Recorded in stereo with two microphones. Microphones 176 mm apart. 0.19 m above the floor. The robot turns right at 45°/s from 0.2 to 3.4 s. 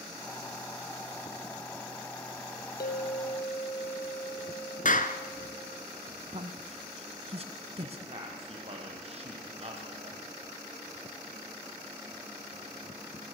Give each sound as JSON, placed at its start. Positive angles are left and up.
{"t": 2.8, "sound": "a clink", "side_deg": 65, "distance_m": 4.0}
{"t": 4.8, "sound": "a clap", "side_deg": 50, "distance_m": 1.6}
{"t": 6.3, "sound": "a man speaking", "side_deg": -35, "distance_m": 1.8}
{"t": 8.1, "sound": "a man speaking", "side_deg": -35, "distance_m": 7.0}